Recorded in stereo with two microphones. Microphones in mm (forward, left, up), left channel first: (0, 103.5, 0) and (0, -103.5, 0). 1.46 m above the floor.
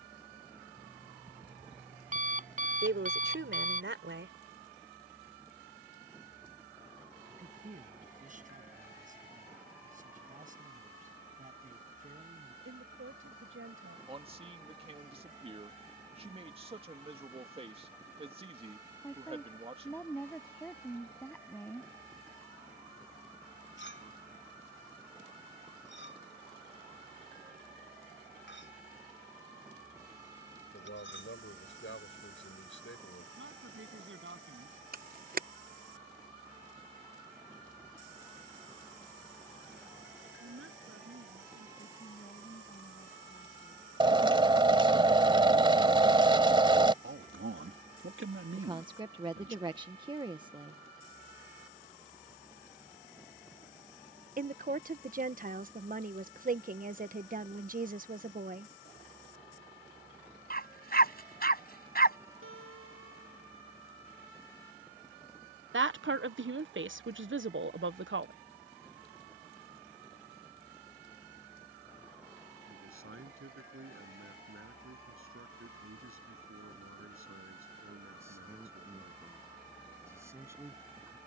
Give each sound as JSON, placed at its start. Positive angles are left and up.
{"t": 0.8, "sound": "an alarm clock", "side_deg": -40}
{"t": 2.8, "sound": "a woman speaking", "side_deg": -65}
{"t": 7.3, "sound": "a man speaking", "side_deg": -40}
{"t": 12.7, "sound": "a woman speaking", "side_deg": -80}
{"t": 14.1, "sound": "a man speaking", "side_deg": -25}
{"t": 19.0, "sound": "a woman speaking", "side_deg": 10}
{"t": 23.8, "sound": "a clink", "side_deg": 65}
{"t": 30.7, "sound": "a man speaking", "side_deg": 70}
{"t": 33.4, "sound": "a man speaking", "side_deg": -70}
{"t": 34.9, "sound": "a camera shutter", "side_deg": -45}
{"t": 40.4, "sound": "a woman speaking", "side_deg": -90}
{"t": 41.8, "sound": "a woman speaking", "side_deg": 45}
{"t": 44.0, "sound": "a drill", "side_deg": -25}
{"t": 47.0, "sound": "a man speaking", "side_deg": -70}
{"t": 48.5, "sound": "a woman speaking", "side_deg": -20}
{"t": 54.4, "sound": "a woman speaking", "side_deg": -40}
{"t": 60.5, "sound": "a dog barking", "side_deg": 45}
{"t": 62.4, "sound": "a guitar", "side_deg": -80}
{"t": 65.7, "sound": "a woman speaking", "side_deg": -70}
{"t": 72.7, "sound": "a man speaking", "side_deg": -90}
{"t": 78.2, "sound": "a man speaking", "side_deg": -15}